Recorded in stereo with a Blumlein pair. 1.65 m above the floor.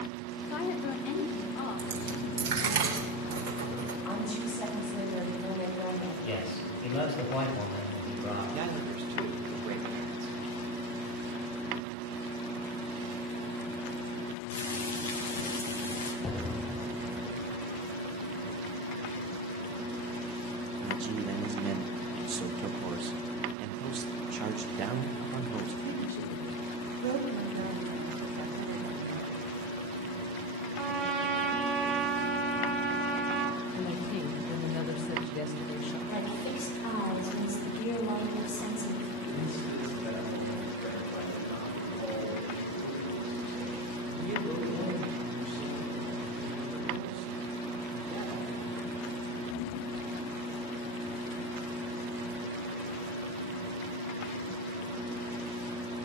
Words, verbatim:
If I had done anything off. On two seconds later, you know where you're going. Yes. He loves the white woman when he brought. Yeah, there's two great parents. Jimmy and his men also took horse, and Host charged down upon Host. And I think in another such destination. That fixed eyes means the dear light of sensitive.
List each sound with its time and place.
0.4 s a woman speaking: 35° left, 1.6 m; by 2.8 s 45° left, 3 m
1.8 s a dropped coin: 50° right, 3 m
4.0 s a woman speaking: 20° left, 8.5 m
6.2 s a man speaking: 15° left, 8.5 m
8.5 s a man speaking: 45° right, 1.9 m
14.5 s boiling: 65° left, 1.8 m
16.2 s an explosion: 15° left, 0.5 m
20.8 s a man speaking: 35° right, 1.2 m
25.8 s a woman speaking: 60° right, 1.8 m
30.8 s a trumpet: 20° right, 2.5 m
33.7 s a woman speaking: 35° left, 1.8 m
36.1 s a woman speaking: 45° left, 6 m
39.2 s a man speaking: 25° left, 9 m
44.1 s a man speaking: 10° right, 5 m
49.5 s laughter: 60° left, 6 m